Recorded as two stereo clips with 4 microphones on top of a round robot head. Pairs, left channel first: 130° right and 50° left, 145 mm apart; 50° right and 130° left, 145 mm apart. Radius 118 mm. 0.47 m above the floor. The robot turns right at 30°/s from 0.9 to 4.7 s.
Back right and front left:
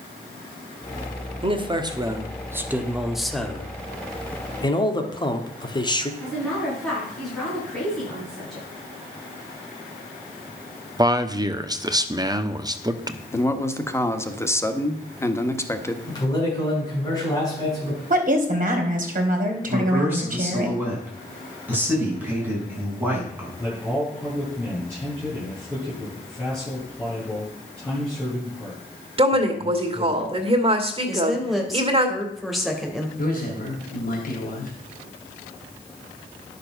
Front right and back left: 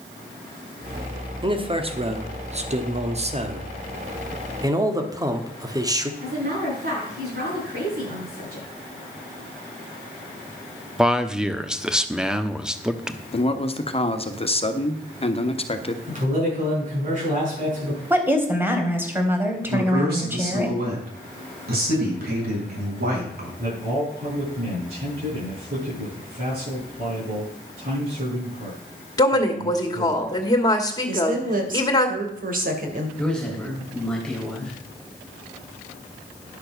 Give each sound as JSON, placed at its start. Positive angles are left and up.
{"t": 1.4, "sound": "a man speaking", "azimuth_deg": 85, "distance_m": 1.4}
{"t": 6.2, "sound": "a woman speaking", "azimuth_deg": 145, "distance_m": 7.0}
{"t": 11.0, "sound": "a man speaking", "azimuth_deg": 50, "distance_m": 1.1}
{"t": 13.3, "sound": "a man speaking", "azimuth_deg": -65, "distance_m": 1.2}
{"t": 16.1, "sound": "a man speaking", "azimuth_deg": 165, "distance_m": 7.0}
{"t": 18.1, "sound": "a woman speaking", "azimuth_deg": 55, "distance_m": 2.5}
{"t": 19.7, "sound": "a man speaking", "azimuth_deg": 130, "distance_m": 5.0}
{"t": 23.6, "sound": "a man speaking", "azimuth_deg": 150, "distance_m": 7.5}
{"t": 29.2, "sound": "a woman speaking", "azimuth_deg": 10, "distance_m": 2.0}
{"t": 31.1, "sound": "a woman speaking", "azimuth_deg": 140, "distance_m": 2.5}
{"t": 33.2, "sound": "a man speaking", "azimuth_deg": -135, "distance_m": 3.5}